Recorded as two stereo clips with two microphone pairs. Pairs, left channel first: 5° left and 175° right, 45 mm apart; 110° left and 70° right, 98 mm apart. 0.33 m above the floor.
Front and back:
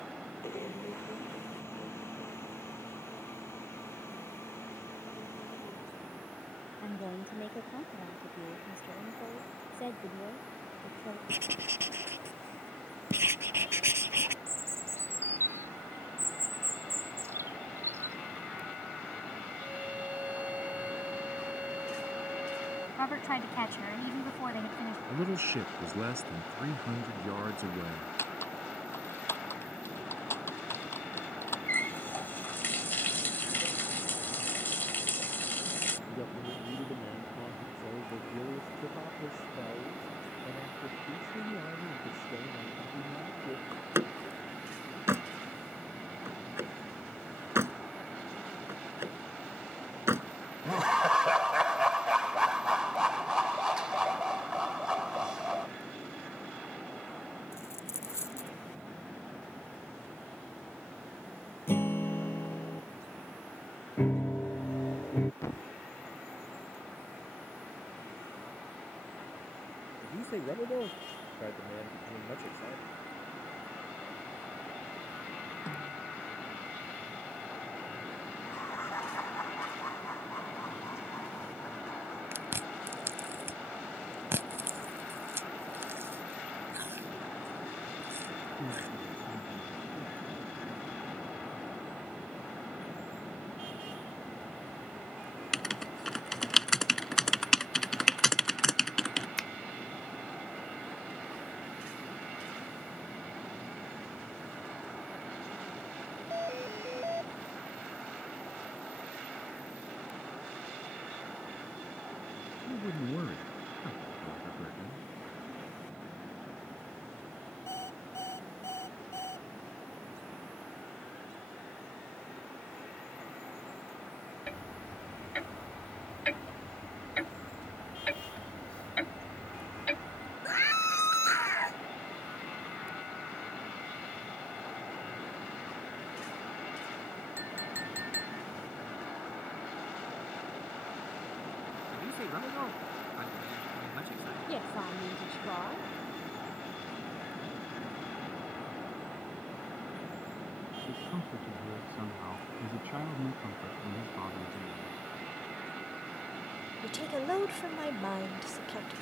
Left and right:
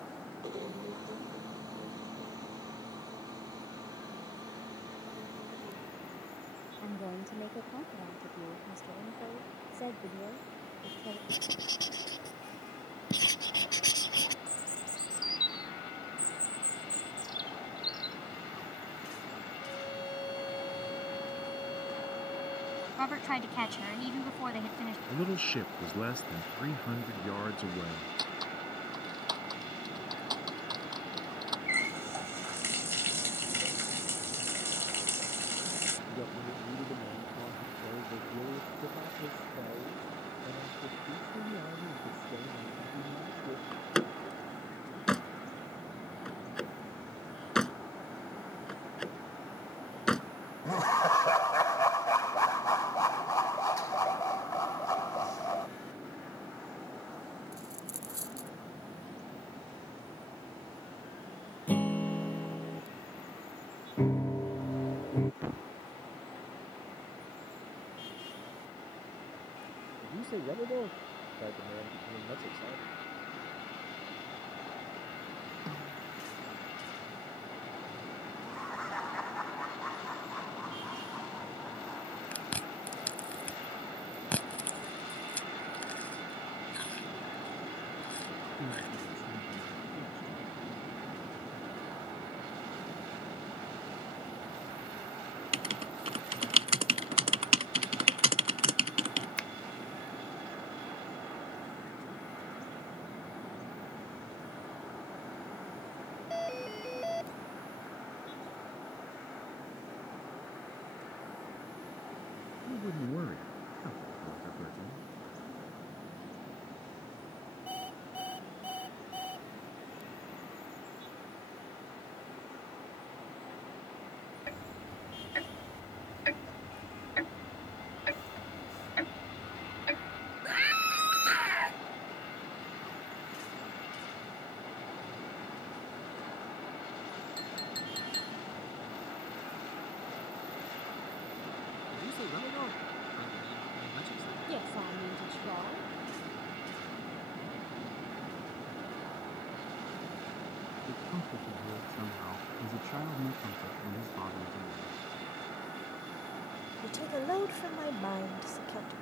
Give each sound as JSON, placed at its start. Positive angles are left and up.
{"t": 0.4, "sound": "a blender", "azimuth_deg": -20}
{"t": 6.8, "sound": "a woman speaking", "azimuth_deg": 45}
{"t": 11.3, "sound": "writing", "azimuth_deg": 160}
{"t": 14.5, "sound": "a bird", "azimuth_deg": 160}
{"t": 19.6, "sound": "a violin", "azimuth_deg": 135}
{"t": 23.0, "sound": "a woman speaking", "azimuth_deg": 20}
{"t": 25.1, "sound": "a man speaking", "azimuth_deg": -175}
{"t": 28.2, "sound": "typing on a keyboard", "azimuth_deg": -25}
{"t": 31.7, "sound": "a running tap", "azimuth_deg": -10}
{"t": 36.1, "sound": "a man speaking", "azimuth_deg": 40}
{"t": 37.8, "sound": "a man speaking", "azimuth_deg": -90}
{"t": 43.7, "sound": "a door slam", "azimuth_deg": -165}
{"t": 50.6, "sound": "laughter", "azimuth_deg": 120}
{"t": 57.5, "sound": "a dropped coin", "azimuth_deg": -15}
{"t": 61.7, "sound": "a guitar", "azimuth_deg": 35}
{"t": 64.0, "sound": "a piano", "azimuth_deg": 50}
{"t": 65.4, "sound": "a thud", "azimuth_deg": 0}
{"t": 70.0, "sound": "a man speaking", "azimuth_deg": -25}
{"t": 75.7, "sound": "a snare drum", "azimuth_deg": -15}
{"t": 78.4, "sound": "laughter", "azimuth_deg": 25}
{"t": 82.3, "sound": "chewing", "azimuth_deg": -175}
{"t": 88.6, "sound": "a man speaking", "azimuth_deg": -55}
{"t": 95.5, "sound": "writing", "azimuth_deg": -75}
{"t": 99.4, "sound": "a finger snap", "azimuth_deg": 55}
{"t": 106.3, "sound": "a doorbell", "azimuth_deg": -165}
{"t": 112.7, "sound": "a man speaking", "azimuth_deg": 55}
{"t": 117.7, "sound": "an alarm clock", "azimuth_deg": 5}
{"t": 124.5, "sound": "ticking", "azimuth_deg": 55}
{"t": 130.4, "sound": "a scream", "azimuth_deg": 5}
{"t": 137.4, "sound": "a clink", "azimuth_deg": 145}
{"t": 141.9, "sound": "a man speaking", "azimuth_deg": 135}
{"t": 144.5, "sound": "a woman speaking", "azimuth_deg": -60}
{"t": 150.9, "sound": "a man speaking", "azimuth_deg": -130}
{"t": 156.8, "sound": "a woman speaking", "azimuth_deg": 90}